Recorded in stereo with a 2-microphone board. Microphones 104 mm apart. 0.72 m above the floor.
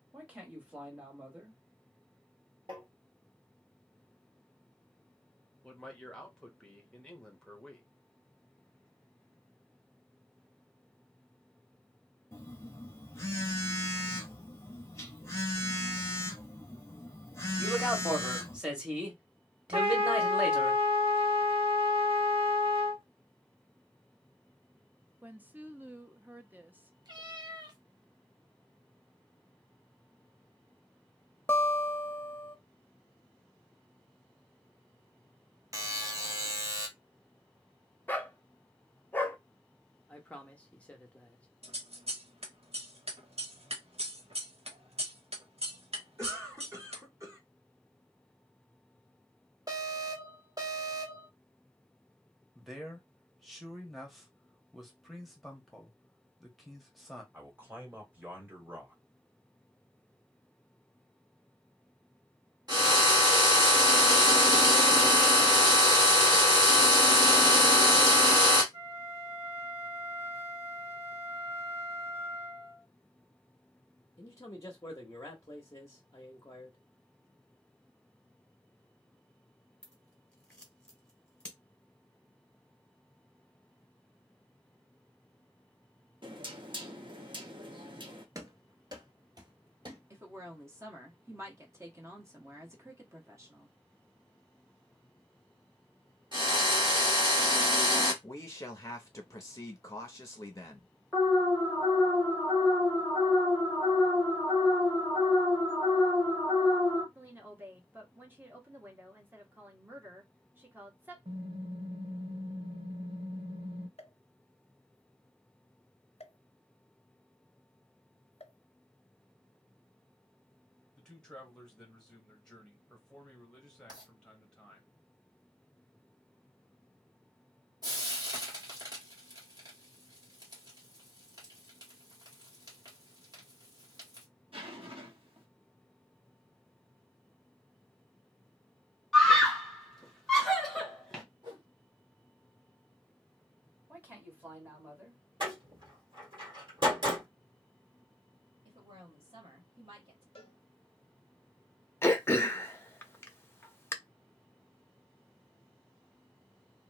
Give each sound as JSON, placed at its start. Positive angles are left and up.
{"t": 0.1, "sound": "a man speaking", "side_deg": -10, "distance_m": 1.3}
{"t": 2.7, "sound": "tapping", "side_deg": -60, "distance_m": 1.6}
{"t": 5.6, "sound": "a man speaking", "side_deg": 10, "distance_m": 0.9}
{"t": 12.3, "sound": "a phone buzzing", "side_deg": 30, "distance_m": 0.9}
{"t": 17.6, "sound": "a man speaking", "side_deg": -10, "distance_m": 1.6}
{"t": 19.7, "sound": "a trumpet", "side_deg": -60, "distance_m": 0.8}
{"t": 25.2, "sound": "a woman speaking", "side_deg": -15, "distance_m": 0.5}
{"t": 27.1, "sound": "a cat meowing", "side_deg": -40, "distance_m": 0.6}
{"t": 31.5, "sound": "a guitar", "side_deg": 25, "distance_m": 0.6}
{"t": 35.7, "sound": "a buzzer", "side_deg": -35, "distance_m": 0.7}
{"t": 38.1, "sound": "a dog barking", "side_deg": 20, "distance_m": 0.6}
{"t": 40.1, "sound": "a man speaking", "side_deg": 15, "distance_m": 0.9}
{"t": 41.6, "sound": "scissors", "side_deg": -75, "distance_m": 0.9}
{"t": 46.2, "sound": "a cough", "side_deg": -30, "distance_m": 1.6}
{"t": 49.7, "sound": "an alarm", "side_deg": -35, "distance_m": 1.6}
{"t": 52.5, "sound": "a man speaking", "side_deg": 0, "distance_m": 1.1}
{"t": 57.3, "sound": "a man speaking", "side_deg": -15, "distance_m": 1.6}
{"t": 62.7, "sound": "a drill", "side_deg": -40, "distance_m": 1.4}
{"t": 68.7, "sound": "a flute", "side_deg": -70, "distance_m": 1.2}
{"t": 74.2, "sound": "a man speaking", "side_deg": 35, "distance_m": 0.8}
{"t": 79.8, "sound": "scissors", "side_deg": 10, "distance_m": 1.2}
{"t": 86.2, "sound": "knocking", "side_deg": -50, "distance_m": 0.8}
{"t": 88.3, "sound": "running footsteps", "side_deg": -35, "distance_m": 0.8}
{"t": 90.1, "sound": "a woman speaking", "side_deg": -25, "distance_m": 0.9}
{"t": 96.3, "sound": "a drill", "side_deg": -50, "distance_m": 1.3}
{"t": 98.2, "sound": "a man speaking", "side_deg": 30, "distance_m": 0.7}
{"t": 101.1, "sound": "an alarm", "side_deg": -10, "distance_m": 1.8}
{"t": 107.2, "sound": "a woman speaking", "side_deg": -20, "distance_m": 1.2}
{"t": 111.2, "sound": "typing on a keyboard", "side_deg": -65, "distance_m": 1.3}
{"t": 114.0, "sound": "a pop", "side_deg": 80, "distance_m": 0.5}
{"t": 121.0, "sound": "a man speaking", "side_deg": 5, "distance_m": 1.1}
{"t": 123.9, "sound": "writing", "side_deg": -45, "distance_m": 2.0}
{"t": 127.8, "sound": "frying", "side_deg": -40, "distance_m": 1.8}
{"t": 134.5, "sound": "a zipper", "side_deg": -55, "distance_m": 1.0}
{"t": 139.1, "sound": "a scream", "side_deg": 5, "distance_m": 1.0}
{"t": 141.4, "sound": "a whoosh", "side_deg": -45, "distance_m": 1.6}
{"t": 143.9, "sound": "a man speaking", "side_deg": -20, "distance_m": 1.9}
{"t": 145.4, "sound": "a door slam", "side_deg": -50, "distance_m": 1.7}
{"t": 148.7, "sound": "a woman speaking", "side_deg": -55, "distance_m": 1.6}
{"t": 150.3, "sound": "a cowbell", "side_deg": 60, "distance_m": 0.6}
{"t": 152.0, "sound": "throat clearing", "side_deg": 20, "distance_m": 0.5}